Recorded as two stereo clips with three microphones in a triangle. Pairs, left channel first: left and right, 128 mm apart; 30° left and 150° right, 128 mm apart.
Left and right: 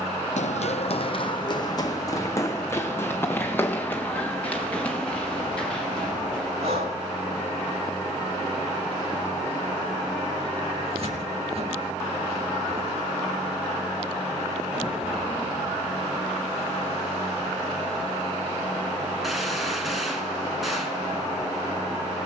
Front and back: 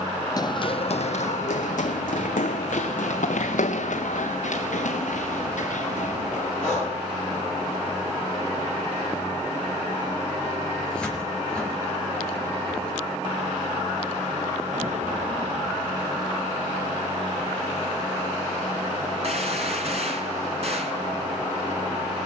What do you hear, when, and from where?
0.4 s running footsteps: 85° left, 0.6 m; by 6.5 s 5° left, 3.5 m
6.6 s breathing: 55° right, 6 m
10.8 s a cupboard door: 55° right, 5 m
14.7 s an explosion: 175° right, 7.5 m
19.2 s a gunshot: straight behind, 3.5 m